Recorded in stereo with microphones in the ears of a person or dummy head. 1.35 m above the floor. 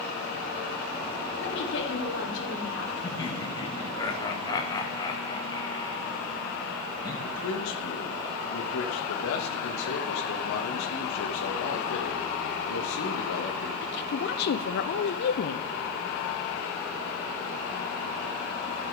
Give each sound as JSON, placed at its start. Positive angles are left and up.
{"t": 1.4, "sound": "a woman speaking", "side_deg": 65, "distance_m": 3.0}
{"t": 3.0, "sound": "laughter", "side_deg": 20, "distance_m": 1.7}
{"t": 7.2, "sound": "a man speaking", "side_deg": 70, "distance_m": 1.6}
{"t": 13.8, "sound": "a woman speaking", "side_deg": 55, "distance_m": 0.6}